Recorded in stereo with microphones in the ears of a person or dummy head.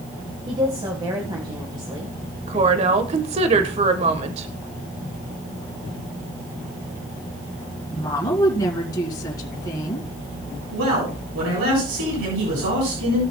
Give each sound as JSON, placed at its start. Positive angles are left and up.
{"t": 0.5, "sound": "a woman speaking", "side_deg": -20, "distance_m": 1.6}
{"t": 2.5, "sound": "a woman speaking", "side_deg": -35, "distance_m": 1.3}
{"t": 7.9, "sound": "a woman speaking", "side_deg": 20, "distance_m": 2.5}
{"t": 10.7, "sound": "a man speaking", "side_deg": -75, "distance_m": 8.0}